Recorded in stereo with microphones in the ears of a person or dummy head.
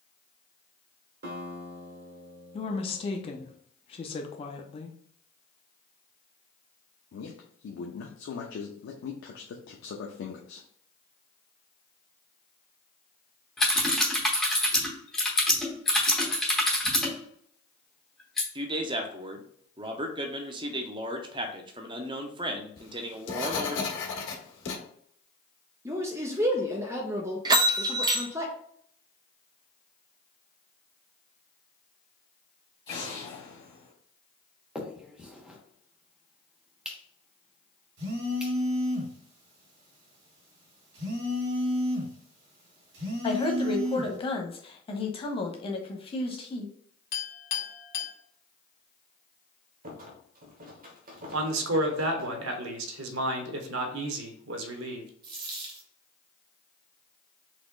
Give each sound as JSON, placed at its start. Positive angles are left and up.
{"t": 1.2, "sound": "a guitar", "side_deg": -55, "distance_m": 1.1}
{"t": 2.5, "sound": "a woman speaking", "side_deg": 30, "distance_m": 0.7}
{"t": 7.1, "sound": "a man speaking", "side_deg": 75, "distance_m": 0.7}
{"t": 13.6, "sound": "typing on a keyboard", "side_deg": 0, "distance_m": 0.9}
{"t": 18.6, "sound": "a man speaking", "side_deg": -25, "distance_m": 0.6}
{"t": 22.8, "sound": "writing", "side_deg": 75, "distance_m": 1.8}
{"t": 25.9, "sound": "a man speaking", "side_deg": -15, "distance_m": 0.5}
{"t": 27.4, "sound": "a bell", "side_deg": -25, "distance_m": 0.9}
{"t": 32.9, "sound": "an explosion", "side_deg": 35, "distance_m": 1.2}
{"t": 34.8, "sound": "a finger snap", "side_deg": -5, "distance_m": 1.0}
{"t": 38.0, "sound": "a phone buzzing", "side_deg": -65, "distance_m": 2.0}
{"t": 43.2, "sound": "a woman speaking", "side_deg": 30, "distance_m": 0.8}
{"t": 47.1, "sound": "a clink", "side_deg": 65, "distance_m": 1.5}
{"t": 49.8, "sound": "a rattle", "side_deg": -40, "distance_m": 0.8}
{"t": 51.3, "sound": "a man speaking", "side_deg": -75, "distance_m": 1.0}
{"t": 55.2, "sound": "a dropped coin", "side_deg": -30, "distance_m": 1.0}